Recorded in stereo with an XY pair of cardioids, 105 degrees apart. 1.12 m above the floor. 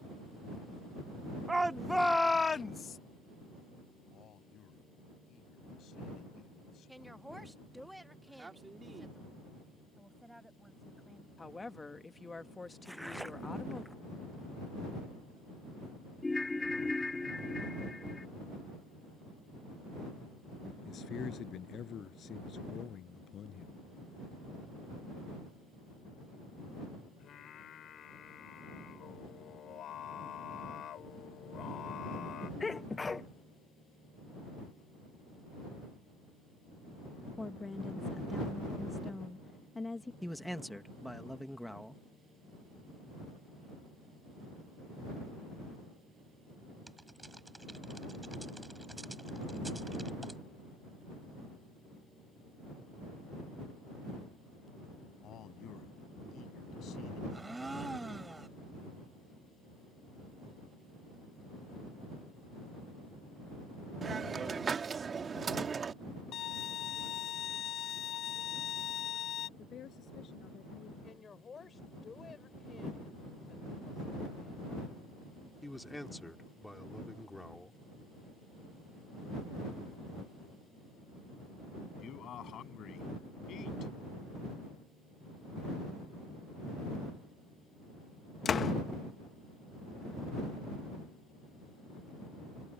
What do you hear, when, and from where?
1.5 s a shout: 20° right; by 3.0 s 55° left
4.1 s a man speaking: 70° left
6.9 s a woman speaking: 5° right
8.3 s a man speaking: 25° right
10.0 s a woman speaking: 5° right
11.4 s a woman speaking: 20° left
12.8 s footsteps: 5° right
16.2 s a ringtone: 15° left
20.9 s a man speaking: 60° left
27.2 s singing: 65° left
32.6 s a sneeze: 25° left
37.4 s a woman speaking: 20° left
40.2 s a man speaking: straight ahead
46.9 s typing on a keyboard: 10° right
55.2 s a man speaking: 65° left
57.3 s a blender: 20° right
64.0 s a hiss: 40° right
66.3 s a violin: 65° left
69.6 s a woman speaking: 60° left
71.0 s a woman speaking: 35° left
75.6 s a man speaking: 5° left
82.0 s a man speaking: 65° left
88.5 s a door slam: 40° left